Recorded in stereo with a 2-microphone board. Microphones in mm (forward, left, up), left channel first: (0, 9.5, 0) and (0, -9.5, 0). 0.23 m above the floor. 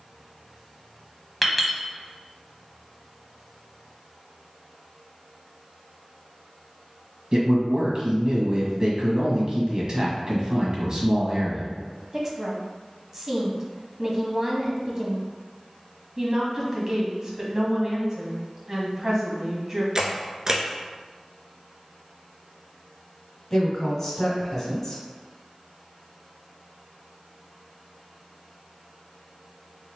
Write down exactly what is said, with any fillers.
It would work, he knew, if they could only keep the attack confined to a small area. Fixed row. Seamed, making one at the beginning. He knocked at the gates, but no one answered, and presently Drip... They were called steppe peasants.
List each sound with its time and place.
1.4 s a clink: centre (ahead or behind), 0.9 m
7.3 s a man speaking: 45° right (ahead or behind), 1.5 m
12.1 s a woman speaking: 25° right (ahead or behind), 1.2 m
16.2 s a woman speaking: 25° right (ahead or behind), 1.4 m
19.9 s a camera shutter: 30° right (ahead or behind), 0.8 m
23.5 s a woman speaking: 15° left (ahead or behind), 1.5 m